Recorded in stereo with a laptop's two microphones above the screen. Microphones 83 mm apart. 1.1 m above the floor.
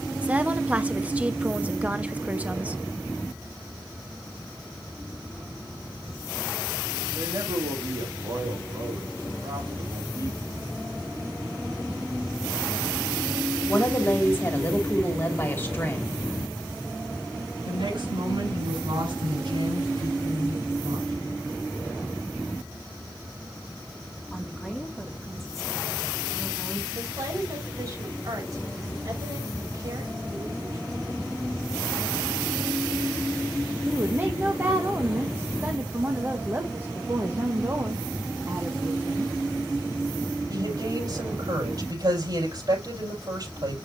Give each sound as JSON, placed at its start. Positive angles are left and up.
{"t": 0.2, "sound": "a woman speaking", "side_deg": -15, "distance_m": 0.6}
{"t": 7.2, "sound": "a man speaking", "side_deg": -45, "distance_m": 3.0}
{"t": 13.7, "sound": "a woman speaking", "side_deg": 25, "distance_m": 2.5}
{"t": 17.6, "sound": "a woman speaking", "side_deg": -85, "distance_m": 4.5}
{"t": 24.3, "sound": "a woman speaking", "side_deg": 0, "distance_m": 2.5}
{"t": 26.9, "sound": "a woman speaking", "side_deg": -45, "distance_m": 5.5}
{"t": 33.9, "sound": "a woman speaking", "side_deg": -25, "distance_m": 1.2}
{"t": 40.5, "sound": "a woman speaking", "side_deg": -50, "distance_m": 7.0}